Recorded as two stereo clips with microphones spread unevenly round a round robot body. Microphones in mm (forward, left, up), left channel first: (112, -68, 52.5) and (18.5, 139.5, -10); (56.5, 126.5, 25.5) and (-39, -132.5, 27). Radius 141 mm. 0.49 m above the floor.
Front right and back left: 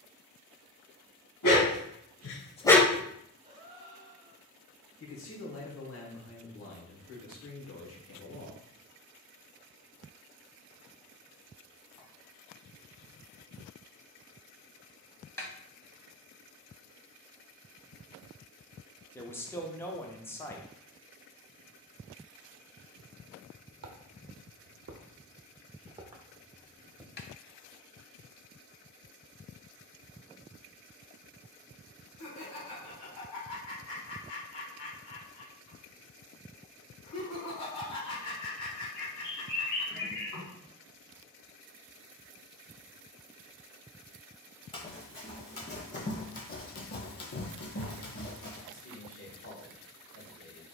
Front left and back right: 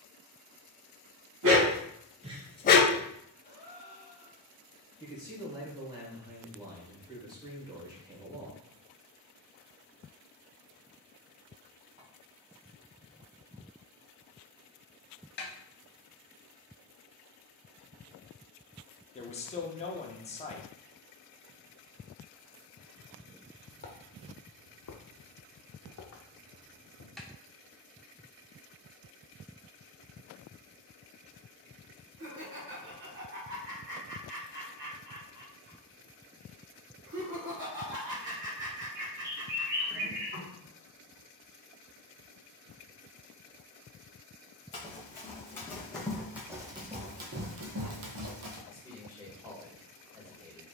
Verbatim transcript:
You could see the light of the lamp behind the blind and through the screen door as you came along. There was still no one in sight.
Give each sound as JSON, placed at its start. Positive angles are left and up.
{"t": 1.4, "sound": "a dog barking", "azimuth_deg": -75, "distance_m": 1.3}
{"t": 3.4, "sound": "a gasp", "azimuth_deg": 115, "distance_m": 1.4}
{"t": 5.0, "sound": "a man speaking", "azimuth_deg": -35, "distance_m": 1.4}
{"t": 12.0, "sound": "a clink", "azimuth_deg": -50, "distance_m": 1.3}
{"t": 15.4, "sound": "a snare drum", "azimuth_deg": 15, "distance_m": 0.9}
{"t": 19.1, "sound": "a man speaking", "azimuth_deg": 35, "distance_m": 0.7}
{"t": 23.8, "sound": "footsteps", "azimuth_deg": 130, "distance_m": 0.8}
{"t": 27.2, "sound": "a snare drum", "azimuth_deg": -20, "distance_m": 0.5}
{"t": 32.2, "sound": "laughter", "azimuth_deg": -70, "distance_m": 1.5}
{"t": 39.0, "sound": "a bird", "azimuth_deg": -95, "distance_m": 1.4}
{"t": 44.7, "sound": "running footsteps", "azimuth_deg": -5, "distance_m": 1.9}
{"t": 48.7, "sound": "a man speaking", "azimuth_deg": -35, "distance_m": 1.8}